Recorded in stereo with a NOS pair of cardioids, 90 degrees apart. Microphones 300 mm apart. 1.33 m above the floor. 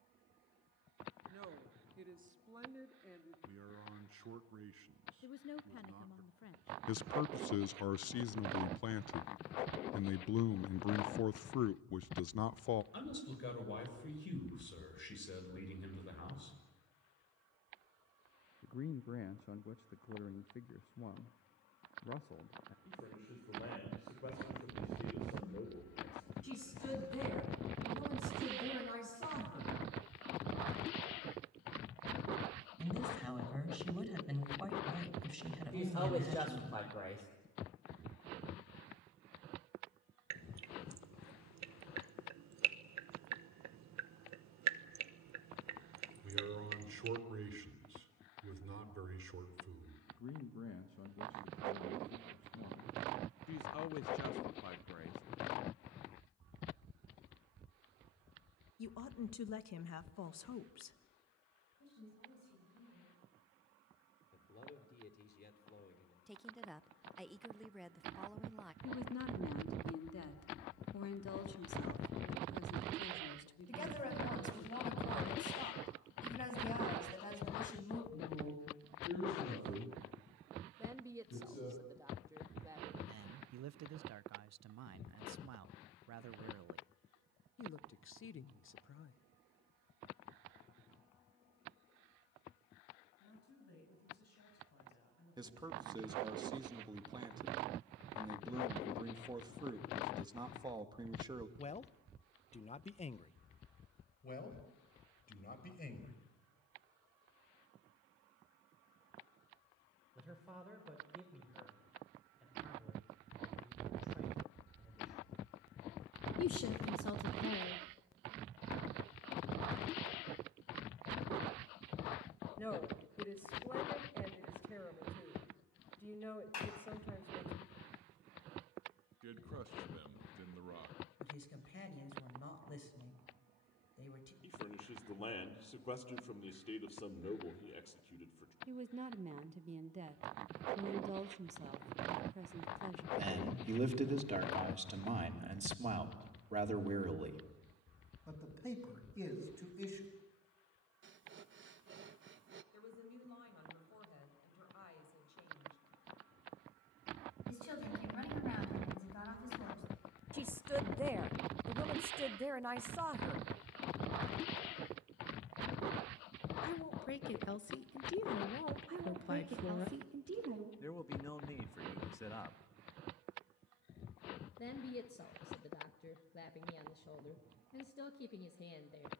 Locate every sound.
1.3 s a woman speaking: 65° right, 2.5 m; by 3.4 s 10° left, 3 m
3.5 s a man speaking: 50° right, 1.5 m
5.2 s a woman speaking: 50° left, 0.8 m
6.9 s a man speaking: 55° left, 0.5 m
12.9 s a man speaking: 40° left, 7.5 m
18.6 s a man speaking: 35° left, 0.7 m
22.9 s a man speaking: 40° left, 5 m
26.4 s a woman speaking: 25° left, 10 m
32.8 s a woman speaking: straight ahead, 8 m
35.7 s a woman speaking: 10° left, 6.5 m
40.3 s dripping: 65° right, 1.2 m
46.2 s a man speaking: 45° right, 4 m
50.1 s a man speaking: 50° left, 1.8 m
53.5 s a woman speaking: 55° left, 0.5 m
58.8 s a woman speaking: 60° left, 1.6 m
61.8 s a woman speaking: 60° left, 8 m
64.3 s a man speaking: 30° left, 3.5 m
66.3 s a woman speaking: straight ahead, 0.8 m
68.8 s a woman speaking: 55° left, 3 m
73.7 s a woman speaking: 25° left, 9.5 m
78.1 s a man speaking: 55° left, 10 m
80.8 s a woman speaking: 10° right, 1.9 m
83.1 s a man speaking: 60° right, 0.7 m
87.6 s a woman speaking: 45° left, 0.9 m
93.2 s a woman speaking: 55° left, 7 m
95.4 s a man speaking: 15° right, 2.5 m
101.6 s a man speaking: 20° left, 0.9 m
104.2 s a man speaking: 30° left, 6.5 m
110.2 s a man speaking: straight ahead, 5.5 m
116.4 s a woman speaking: 50° left, 1.2 m
122.6 s a woman speaking: 5° left, 5 m
126.5 s a clap: 60° left, 10 m
129.2 s a man speaking: 60° right, 1.8 m
131.2 s a woman speaking: 40° left, 6.5 m
134.4 s a man speaking: 20° left, 4 m
138.7 s a woman speaking: 25° right, 1.8 m
143.2 s a man speaking: 25° right, 4.5 m
148.3 s a man speaking: 10° left, 8 m
151.0 s breathing: 40° right, 1.3 m
152.7 s a woman speaking: 65° left, 6 m
157.5 s a woman speaking: 70° left, 9 m
160.3 s a woman speaking: 5° right, 1.0 m
166.6 s a woman speaking: 40° left, 1.5 m
168.9 s a woman speaking: 40° right, 2.5 m
170.8 s a man speaking: 10° left, 1.8 m
174.6 s a woman speaking: 35° left, 1.7 m